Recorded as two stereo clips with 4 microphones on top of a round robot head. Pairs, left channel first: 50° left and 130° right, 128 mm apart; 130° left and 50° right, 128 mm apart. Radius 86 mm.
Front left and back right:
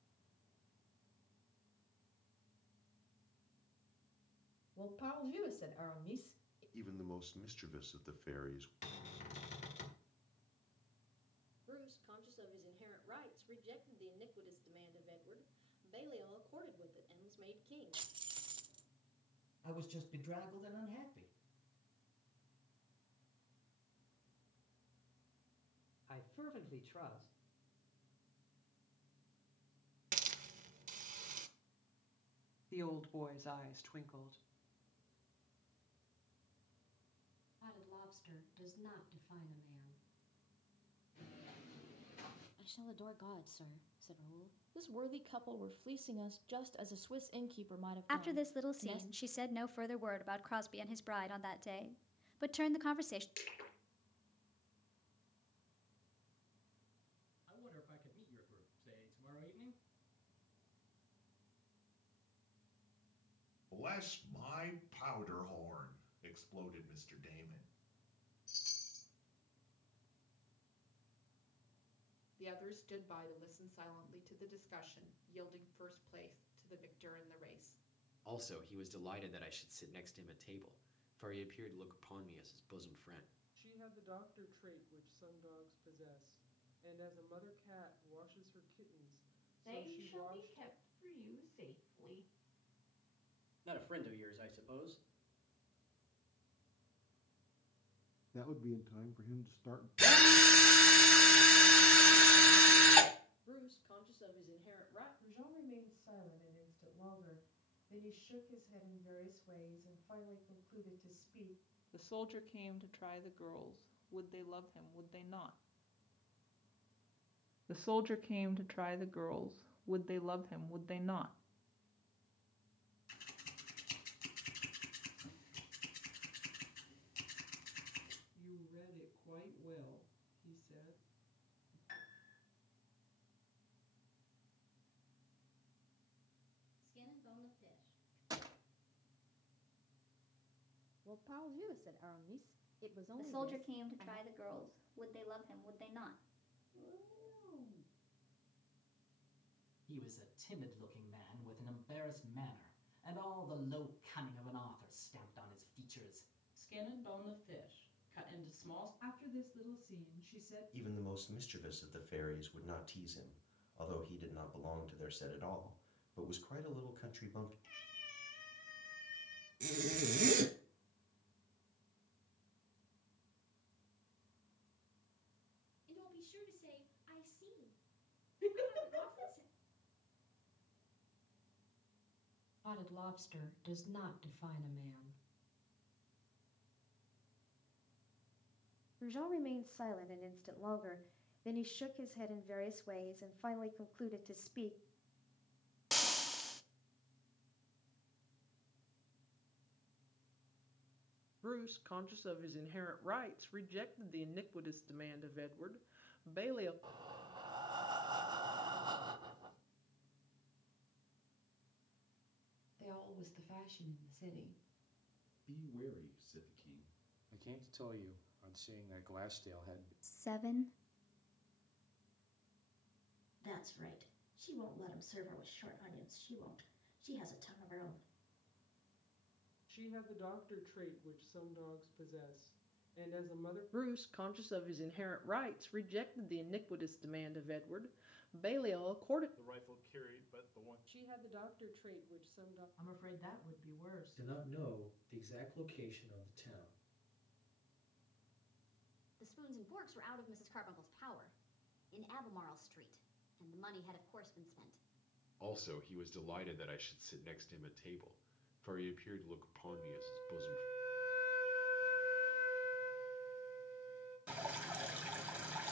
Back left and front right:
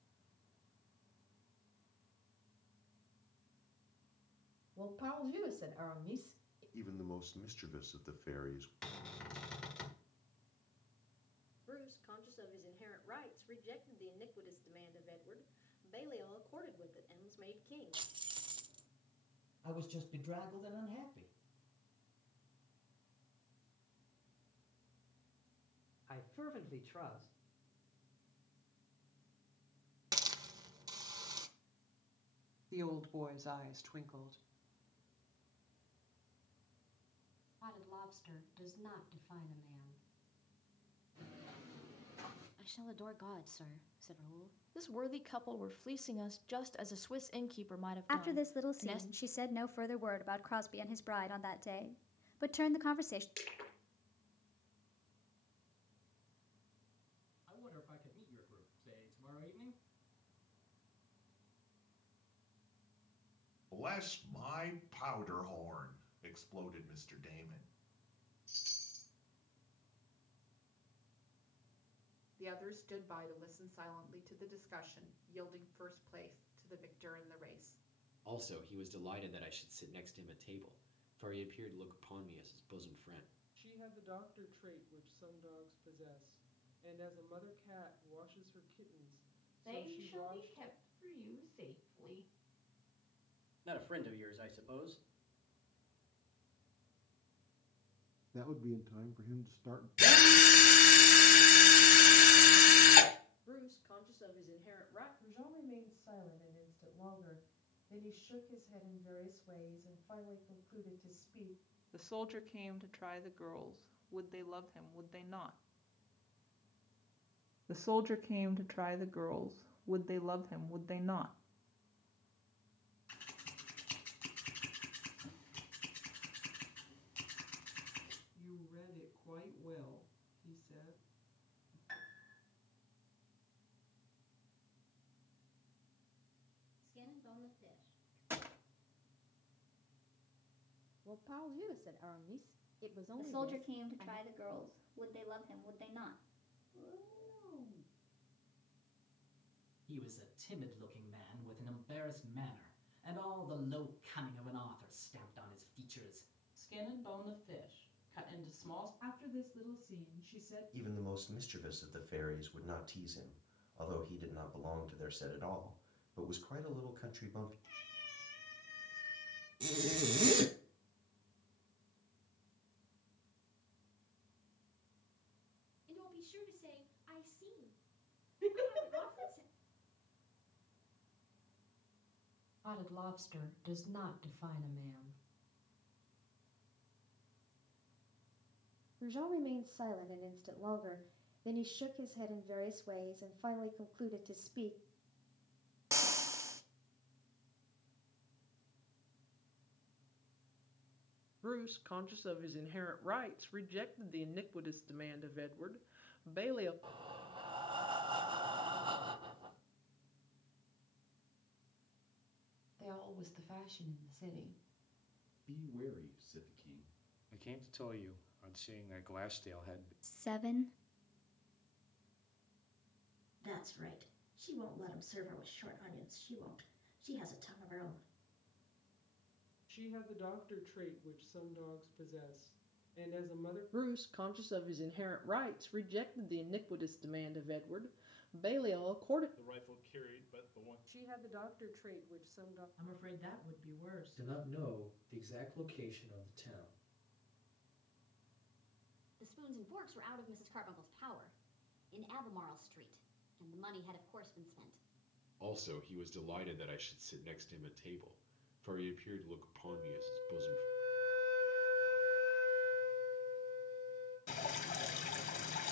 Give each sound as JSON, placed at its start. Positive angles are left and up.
{"t": 4.8, "sound": "a woman speaking", "azimuth_deg": 5, "distance_m": 2.5}
{"t": 6.7, "sound": "a man speaking", "azimuth_deg": 130, "distance_m": 1.0}
{"t": 8.8, "sound": "a cupboard door", "azimuth_deg": 50, "distance_m": 1.7}
{"t": 11.7, "sound": "a woman speaking", "azimuth_deg": -160, "distance_m": 1.3}
{"t": 17.9, "sound": "keys jangling", "azimuth_deg": -90, "distance_m": 0.5}
{"t": 19.6, "sound": "a man speaking", "azimuth_deg": 5, "distance_m": 7.5}
{"t": 26.1, "sound": "a man speaking", "azimuth_deg": 60, "distance_m": 1.4}
{"t": 30.1, "sound": "a hiss", "azimuth_deg": -110, "distance_m": 0.8}
{"t": 32.7, "sound": "a woman speaking", "azimuth_deg": -10, "distance_m": 1.4}
{"t": 37.6, "sound": "a woman speaking", "azimuth_deg": 45, "distance_m": 4.5}
{"t": 41.1, "sound": "footsteps", "azimuth_deg": 10, "distance_m": 6.5}
{"t": 42.6, "sound": "a woman speaking", "azimuth_deg": 50, "distance_m": 0.9}
{"t": 44.8, "sound": "a woman speaking", "azimuth_deg": -145, "distance_m": 0.9}
{"t": 48.1, "sound": "a woman speaking", "azimuth_deg": 135, "distance_m": 0.7}
{"t": 53.4, "sound": "crushing", "azimuth_deg": 45, "distance_m": 4.5}
{"t": 57.5, "sound": "a man speaking", "azimuth_deg": 40, "distance_m": 5.5}
{"t": 63.7, "sound": "a man speaking", "azimuth_deg": 45, "distance_m": 3.0}
{"t": 68.5, "sound": "a chime", "azimuth_deg": -10, "distance_m": 3.5}
{"t": 72.4, "sound": "a woman speaking", "azimuth_deg": 20, "distance_m": 1.9}
{"t": 78.2, "sound": "a man speaking", "azimuth_deg": -40, "distance_m": 1.4}
{"t": 83.6, "sound": "a woman speaking", "azimuth_deg": -85, "distance_m": 1.8}
{"t": 89.7, "sound": "a woman speaking", "azimuth_deg": 30, "distance_m": 3.0}
{"t": 93.7, "sound": "a man speaking", "azimuth_deg": -90, "distance_m": 1.8}
{"t": 98.3, "sound": "a man speaking", "azimuth_deg": -5, "distance_m": 0.9}
{"t": 100.0, "sound": "a drill", "azimuth_deg": 135, "distance_m": 1.9}
{"t": 103.5, "sound": "a woman speaking", "azimuth_deg": 75, "distance_m": 1.6}
{"t": 105.2, "sound": "a woman speaking", "azimuth_deg": 60, "distance_m": 3.5}
{"t": 111.9, "sound": "a woman speaking", "azimuth_deg": 35, "distance_m": 0.9}
{"t": 117.7, "sound": "a woman speaking", "azimuth_deg": -65, "distance_m": 0.7}
{"t": 123.1, "sound": "scissors", "azimuth_deg": 50, "distance_m": 1.9}
{"t": 128.3, "sound": "a woman speaking", "azimuth_deg": 45, "distance_m": 5.0}
{"t": 131.9, "sound": "a piano", "azimuth_deg": 40, "distance_m": 4.5}
{"t": 136.8, "sound": "a woman speaking", "azimuth_deg": 25, "distance_m": 6.0}
{"t": 138.3, "sound": "a gunshot", "azimuth_deg": -105, "distance_m": 1.3}
{"t": 141.1, "sound": "a woman speaking", "azimuth_deg": -90, "distance_m": 0.8}
{"t": 143.2, "sound": "a woman speaking", "azimuth_deg": -40, "distance_m": 1.5}
{"t": 146.7, "sound": "a cat meowing", "azimuth_deg": 35, "distance_m": 4.5}
{"t": 149.9, "sound": "a man speaking", "azimuth_deg": -10, "distance_m": 4.0}
{"t": 156.6, "sound": "a woman speaking", "azimuth_deg": 55, "distance_m": 3.0}
{"t": 159.0, "sound": "a woman speaking", "azimuth_deg": 20, "distance_m": 5.5}
{"t": 160.7, "sound": "a man speaking", "azimuth_deg": 10, "distance_m": 2.5}
{"t": 167.6, "sound": "a cat meowing", "azimuth_deg": 65, "distance_m": 3.5}
{"t": 169.6, "sound": "a zipper", "azimuth_deg": -100, "distance_m": 0.9}
{"t": 175.9, "sound": "a woman speaking", "azimuth_deg": 30, "distance_m": 6.0}
{"t": 178.4, "sound": "a giggle", "azimuth_deg": 35, "distance_m": 7.0}
{"t": 182.6, "sound": "a woman speaking", "azimuth_deg": 15, "distance_m": 3.5}
{"t": 189.0, "sound": "a woman speaking", "azimuth_deg": -25, "distance_m": 1.0}
{"t": 195.9, "sound": "frying", "azimuth_deg": -40, "distance_m": 0.8}
{"t": 201.4, "sound": "a woman speaking", "azimuth_deg": -95, "distance_m": 0.8}
{"t": 206.8, "sound": "breathing", "azimuth_deg": -85, "distance_m": 0.9}
{"t": 212.8, "sound": "a woman speaking", "azimuth_deg": 35, "distance_m": 3.0}
{"t": 215.5, "sound": "a man speaking", "azimuth_deg": 5, "distance_m": 7.0}
{"t": 217.3, "sound": "a man speaking", "azimuth_deg": -155, "distance_m": 1.4}
{"t": 220.0, "sound": "a woman speaking", "azimuth_deg": 55, "distance_m": 0.7}
{"t": 223.4, "sound": "a woman speaking", "azimuth_deg": 0, "distance_m": 5.5}
{"t": 229.7, "sound": "a woman speaking", "azimuth_deg": 90, "distance_m": 2.0}
{"t": 233.7, "sound": "a woman speaking", "azimuth_deg": -55, "distance_m": 0.8}
{"t": 239.4, "sound": "a man speaking", "azimuth_deg": 120, "distance_m": 1.5}
{"t": 240.9, "sound": "a woman speaking", "azimuth_deg": -105, "distance_m": 1.2}
{"t": 242.8, "sound": "a woman speaking", "azimuth_deg": -15, "distance_m": 3.5}
{"t": 244.2, "sound": "a man speaking", "azimuth_deg": 10, "distance_m": 5.5}
{"t": 249.2, "sound": "a woman speaking", "azimuth_deg": -5, "distance_m": 1.8}
{"t": 255.4, "sound": "a man speaking", "azimuth_deg": -30, "distance_m": 1.6}
{"t": 259.7, "sound": "a flute", "azimuth_deg": 15, "distance_m": 4.5}
{"t": 264.3, "sound": "dripping", "azimuth_deg": 150, "distance_m": 1.8}